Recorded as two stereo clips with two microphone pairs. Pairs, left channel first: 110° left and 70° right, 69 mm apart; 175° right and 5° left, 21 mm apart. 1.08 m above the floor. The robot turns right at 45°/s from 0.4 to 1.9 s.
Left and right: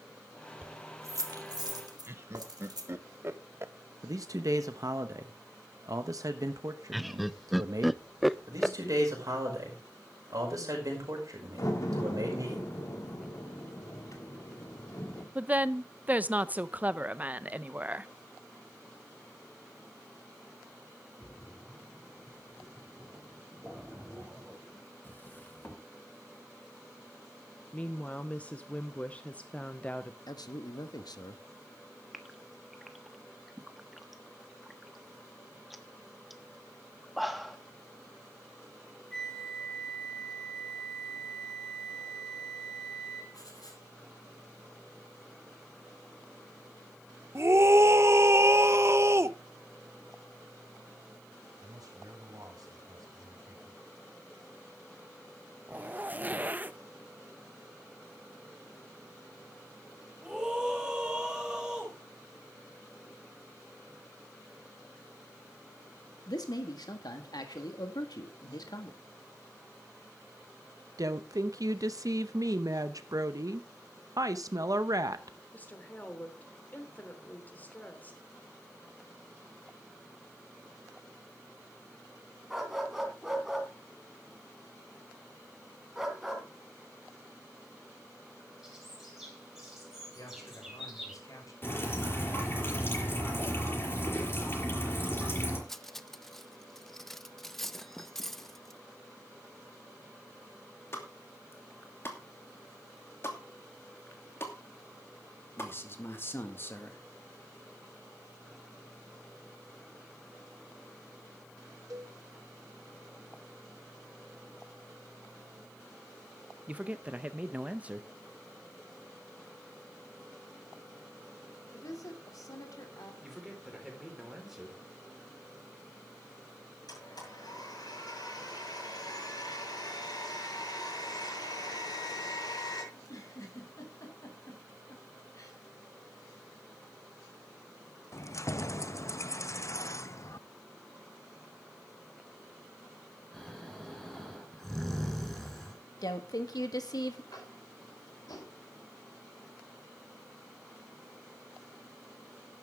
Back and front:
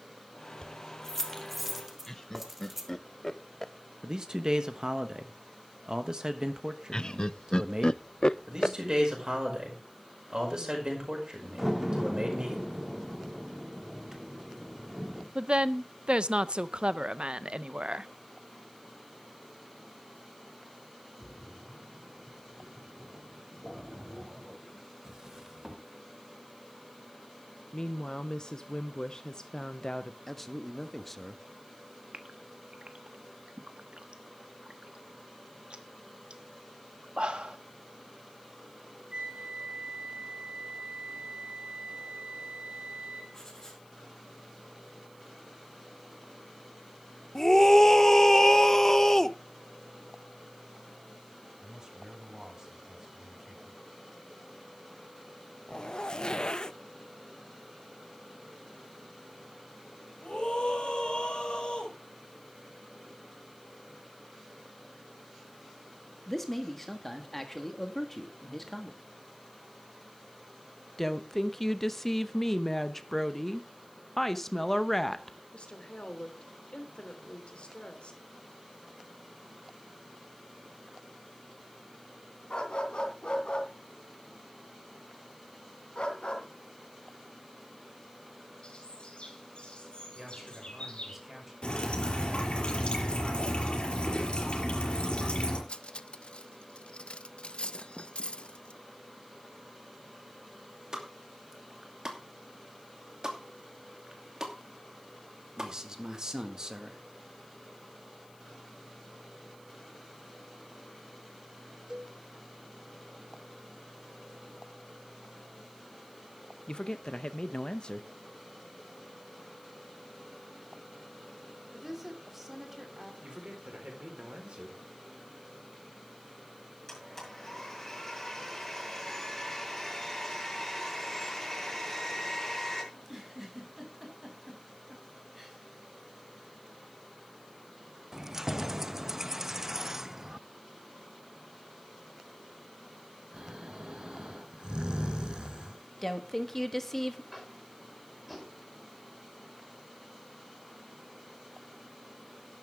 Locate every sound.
0.6 s keys jangling: 125° right, 2.0 m; by 2.9 s 65° right, 2.0 m
2.1 s laughter: 110° right, 0.9 m
4.0 s a man speaking: 40° right, 1.0 m
6.9 s laughter: 155° right, 0.5 m
8.5 s a man speaking: 35° right, 5.5 m
11.6 s a door slam: 80° left, 2.5 m
15.3 s a woman speaking: 5° right, 0.7 m
21.2 s a splash: 10° left, 4.5 m
25.0 s a drawer: 55° left, 1.3 m
27.7 s a woman speaking: 175° left, 0.7 m
30.3 s a man speaking: 110° left, 1.1 m
32.1 s a gasp: 20° left, 1.2 m
39.1 s a flute: 30° left, 2.0 m
43.3 s writing: 125° left, 7 m
47.4 s a scream: 105° right, 0.7 m
51.6 s a man speaking: 50° right, 5 m
55.7 s a zipper: 130° right, 0.6 m
60.2 s a scream: 150° right, 5 m
66.3 s a man speaking: 110° left, 1.7 m
71.0 s a woman speaking: 95° right, 0.7 m
75.5 s a woman speaking: 175° left, 3 m
82.5 s a dog barking: 155° right, 2.5 m
88.6 s a bird: 150° right, 3.5 m
90.2 s a man speaking: 85° left, 5.5 m
91.6 s dripping: 165° left, 5.5 m
95.7 s cutlery clinking: 160° right, 0.6 m
100.9 s a pop: 60° left, 2.5 m
105.6 s a man speaking: 60° left, 1.9 m
111.9 s a cowbell: 40° right, 3 m
116.7 s a man speaking: 135° right, 0.7 m
121.7 s a woman speaking: 85° left, 2.5 m
123.2 s a man speaking: 15° left, 4 m
126.9 s a blender: 115° left, 7.5 m
132.9 s a giggle: 80° left, 4 m
138.1 s keys jangling: 70° left, 0.5 m
143.3 s snoring: 25° left, 3 m
146.0 s a woman speaking: 115° left, 1.6 m
147.3 s tapping: 100° left, 5 m